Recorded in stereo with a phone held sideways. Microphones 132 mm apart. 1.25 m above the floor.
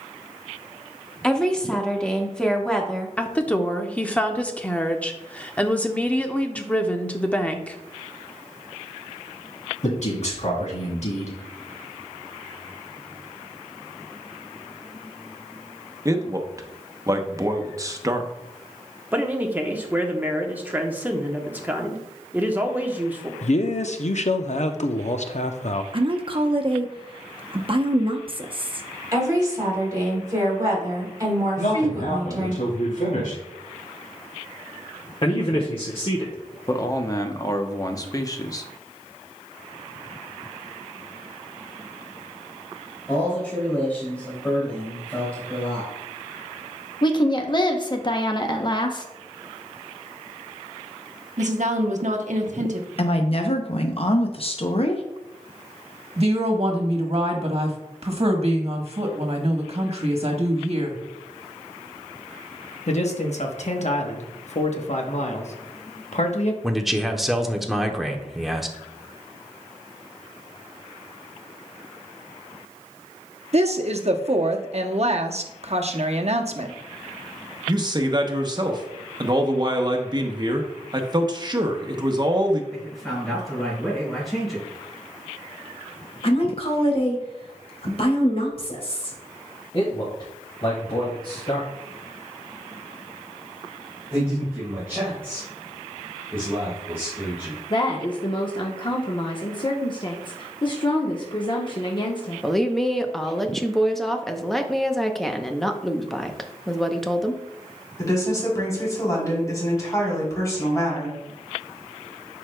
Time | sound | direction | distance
1.2 | a woman speaking | 5° left (ahead or behind) | 1.1 m
3.2 | a woman speaking | 10° left (ahead or behind) | 0.8 m
9.8 | a man speaking | 60° left (ahead or behind) | 2.5 m
16.1 | a man speaking | 25° right (ahead or behind) | 0.8 m
19.1 | a man speaking | 15° right (ahead or behind) | 1.0 m
23.4 | a man speaking | 60° left (ahead or behind) | 0.6 m
25.9 | a woman speaking | 40° right (ahead or behind) | 0.7 m
29.1 | a woman speaking | 25° right (ahead or behind) | 3.5 m
31.6 | a man speaking | 80° left | 2 m
35.2 | a man speaking | 45° left (ahead or behind) | 0.9 m
36.7 | a man speaking | 25° left (ahead or behind) | 0.8 m
43.1 | a man speaking | 10° left (ahead or behind) | 2.5 m
47.0 | a woman speaking | 35° left (ahead or behind) | 0.7 m
51.4 | a woman speaking | 65° right (ahead or behind) | 1.0 m
53.0 | a woman speaking | 45° left (ahead or behind) | 0.6 m
56.2 | a woman speaking | 50° right (ahead or behind) | 1.1 m
62.9 | a man speaking | 60° left (ahead or behind) | 1.0 m
66.6 | a man speaking | centre (ahead or behind) | 0.7 m
73.5 | a woman speaking | 55° right (ahead or behind) | 0.8 m
77.7 | a man speaking | 35° right (ahead or behind) | 0.7 m
82.7 | a man speaking | centre (ahead or behind) | 3.5 m
86.2 | a woman speaking | 50° left (ahead or behind) | 2 m
89.7 | a man speaking | 40° left (ahead or behind) | 1.7 m
94.1 | a man speaking | 20° right (ahead or behind) | 3 m
97.7 | a woman speaking | 35° left (ahead or behind) | 0.9 m
102.4 | a woman speaking | centre (ahead or behind) | 0.7 m
108.0 | a woman speaking | 25° left (ahead or behind) | 3.5 m